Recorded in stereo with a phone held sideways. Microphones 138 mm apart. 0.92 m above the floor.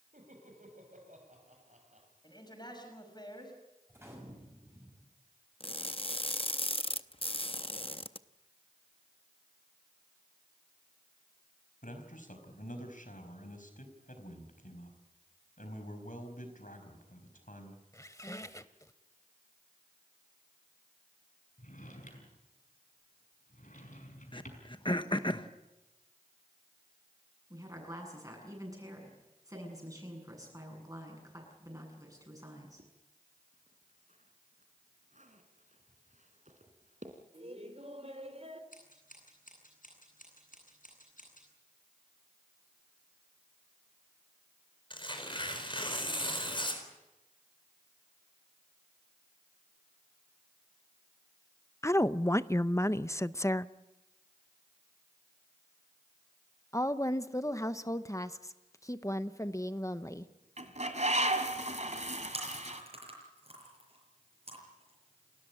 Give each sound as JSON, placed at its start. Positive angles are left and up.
{"t": 0.1, "sound": "laughter", "side_deg": -75, "distance_m": 6.0}
{"t": 2.2, "sound": "a man speaking", "side_deg": 30, "distance_m": 6.0}
{"t": 3.9, "sound": "a gunshot", "side_deg": -20, "distance_m": 6.5}
{"t": 5.6, "sound": "crushing", "side_deg": 45, "distance_m": 0.7}
{"t": 11.8, "sound": "a man speaking", "side_deg": 75, "distance_m": 5.0}
{"t": 17.9, "sound": "a squeak", "side_deg": 25, "distance_m": 0.8}
{"t": 21.6, "sound": "a drawer", "side_deg": 75, "distance_m": 5.0}
{"t": 24.3, "sound": "throat clearing", "side_deg": 35, "distance_m": 1.0}
{"t": 27.5, "sound": "a woman speaking", "side_deg": -25, "distance_m": 8.0}
{"t": 32.8, "sound": "a zipper", "side_deg": -65, "distance_m": 3.0}
{"t": 37.3, "sound": "laughter", "side_deg": -50, "distance_m": 3.5}
{"t": 38.7, "sound": "scissors", "side_deg": 80, "distance_m": 9.5}
{"t": 44.9, "sound": "tearing paper", "side_deg": 35, "distance_m": 4.5}
{"t": 51.8, "sound": "a woman speaking", "side_deg": 20, "distance_m": 0.6}
{"t": 56.7, "sound": "a woman speaking", "side_deg": 25, "distance_m": 0.8}
{"t": 60.6, "sound": "a bird", "side_deg": -55, "distance_m": 2.0}
{"t": 62.3, "sound": "chewing", "side_deg": -45, "distance_m": 6.5}